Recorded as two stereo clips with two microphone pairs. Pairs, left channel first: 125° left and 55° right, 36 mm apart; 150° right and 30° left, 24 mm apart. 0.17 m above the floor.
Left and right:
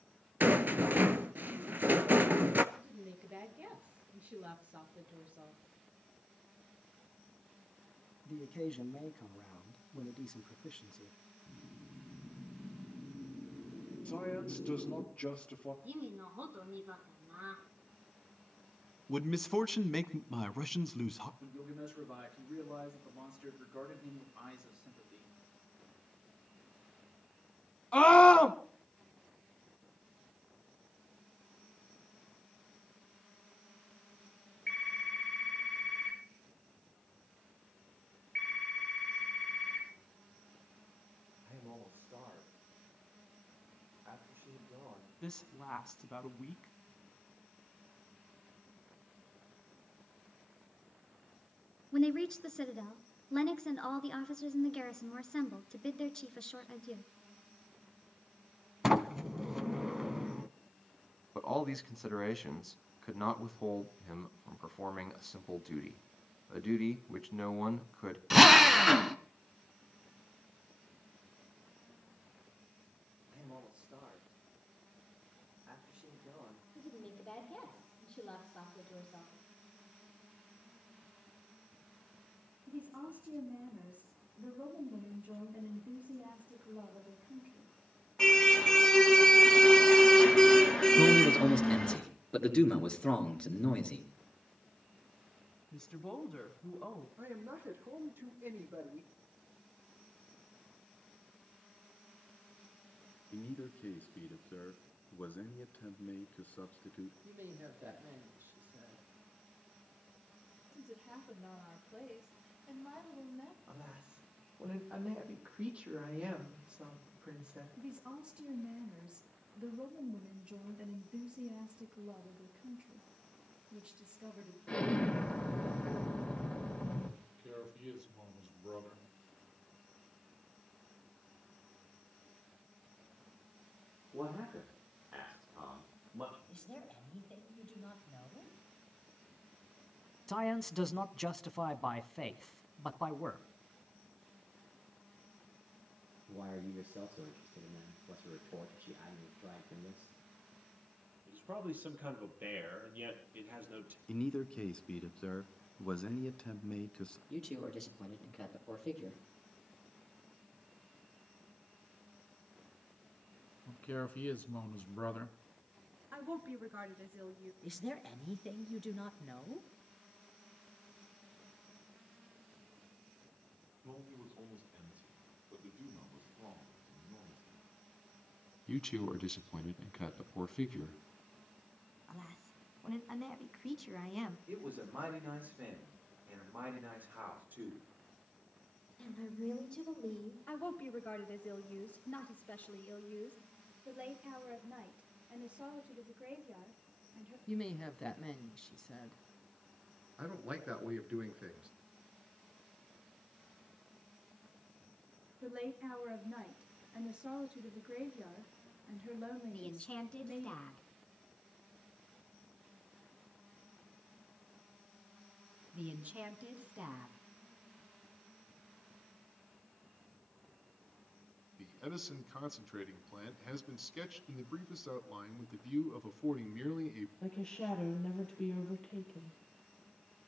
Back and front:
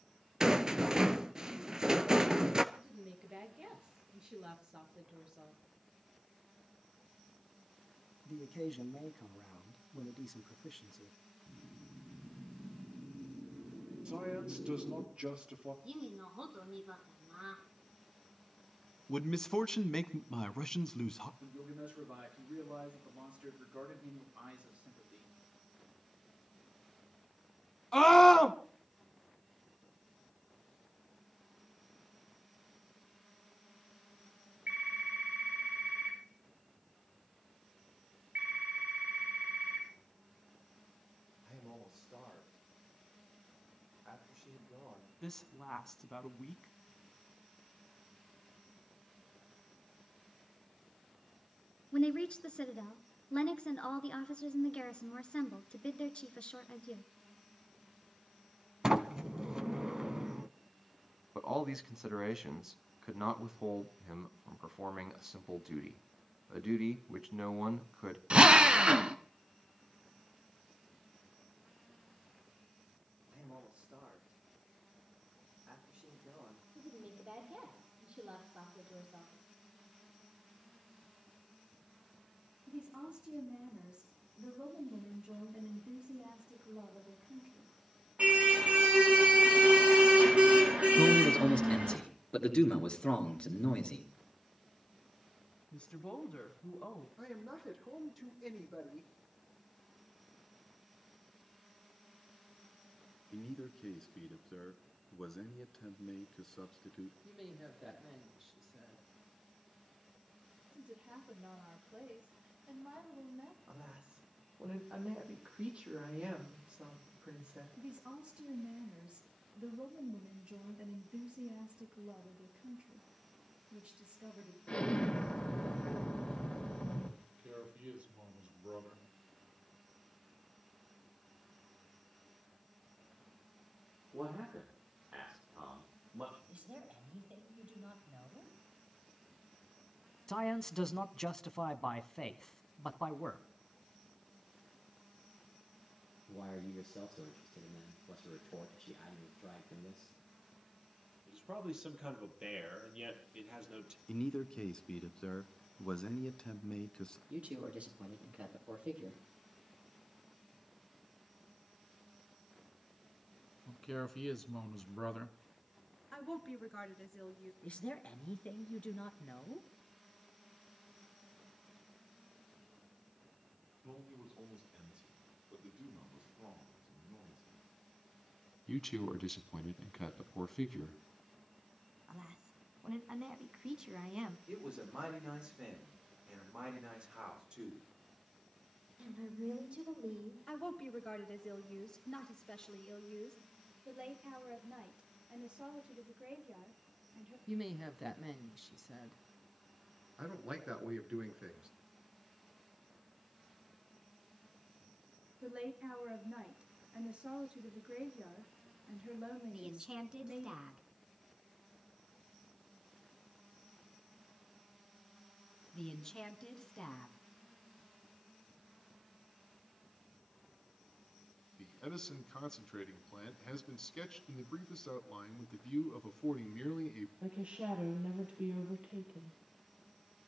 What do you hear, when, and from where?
0.4 s a rattle: 25° right, 0.9 m
2.7 s a woman speaking: 20° right, 3.5 m
8.2 s a man speaking: 135° left, 1.3 m
11.5 s a whoosh: 55° left, 7 m
14.1 s a man speaking: 70° left, 4 m
15.8 s a woman speaking: 20° right, 5.5 m
19.1 s a man speaking: 160° right, 1.1 m
21.4 s a man speaking: 10° left, 8 m
27.9 s a scream: 155° left, 1.5 m
34.7 s a phone ringing: 45° left, 9.5 m
41.4 s a man speaking: 40° right, 9.5 m
45.2 s a woman speaking: 165° left, 1.1 m
51.9 s a woman speaking: 165° right, 2.0 m
58.8 s a sliding door: 10° left, 1.2 m
61.4 s a man speaking: 40° left, 1.2 m
68.3 s a drill: 25° left, 1.4 m
73.3 s a man speaking: 5° left, 6.5 m
76.8 s a woman speaking: 60° left, 5.5 m
82.7 s a woman speaking: 10° right, 8.5 m
88.2 s a car horn: 50° left, 6.5 m
91.0 s a man speaking: 175° right, 3 m
95.7 s a woman speaking: 165° right, 3 m
97.2 s a man speaking: 55° right, 6 m
103.3 s a man speaking: 135° left, 2 m
107.2 s a woman speaking: 45° right, 6 m
110.7 s a woman speaking: 20° left, 4.5 m
113.7 s a woman speaking: straight ahead, 6 m
117.8 s a woman speaking: straight ahead, 4 m
124.7 s an explosion: straight behind, 3 m
127.2 s a man speaking: 15° left, 6.5 m
134.1 s a man speaking: 5° right, 6 m
136.5 s a man speaking: 60° left, 6 m
140.3 s a man speaking: 165° right, 1.2 m
146.3 s a man speaking: 70° right, 3.5 m
151.3 s a man speaking: 25° right, 4 m
154.1 s a man speaking: 175° left, 1.3 m
157.3 s a man speaking: 45° left, 5 m
163.7 s a man speaking: 135° left, 1.4 m
166.1 s a woman speaking: 65° right, 2.5 m
167.6 s a man speaking: 150° right, 2 m
173.8 s a man speaking: 10° right, 8.5 m
178.7 s a man speaking: 160° left, 1.6 m
182.1 s a woman speaking: 30° left, 1.5 m
184.5 s a man speaking: 15° right, 9 m
189.0 s a woman speaking: 60° left, 6 m
190.5 s a woman speaking: 155° left, 3 m
193.8 s a woman speaking: 5° right, 3.5 m
197.5 s a woman speaking: 90° left, 1.1 m
200.2 s a man speaking: 5° right, 2.5 m
205.4 s a woman speaking: straight ahead, 2 m
209.5 s a woman speaking: 75° left, 2 m
215.7 s a woman speaking: 90° right, 2.5 m
221.6 s a man speaking: 130° right, 1.7 m
227.2 s a woman speaking: 50° left, 4 m